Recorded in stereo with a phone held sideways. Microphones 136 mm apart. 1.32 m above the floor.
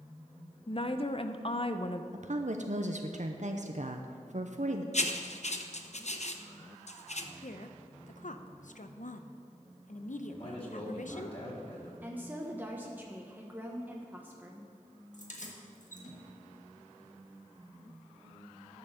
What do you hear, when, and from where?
0.7 s a woman speaking: 45° left (ahead or behind), 0.7 m
2.1 s a woman speaking: 60° right (ahead or behind), 0.7 m
4.9 s writing: 55° left (ahead or behind), 0.7 m
7.4 s a woman speaking: 70° left (ahead or behind), 0.7 m
10.3 s a man speaking: 45° left (ahead or behind), 3 m
12.0 s a woman speaking: 15° right (ahead or behind), 1.0 m
15.1 s keys jangling: 65° left (ahead or behind), 1.6 m